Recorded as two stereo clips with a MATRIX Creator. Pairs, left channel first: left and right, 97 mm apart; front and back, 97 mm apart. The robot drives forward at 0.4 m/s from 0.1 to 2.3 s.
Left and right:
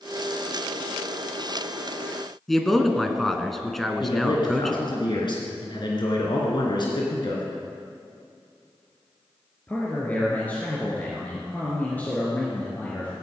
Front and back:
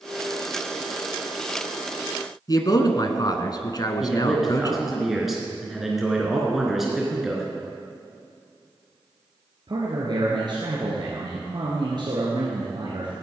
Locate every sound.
2.5 s a man speaking: 5° left, 1.5 m
4.0 s a man speaking: 95° left, 2.5 m
9.7 s a man speaking: 160° left, 2.5 m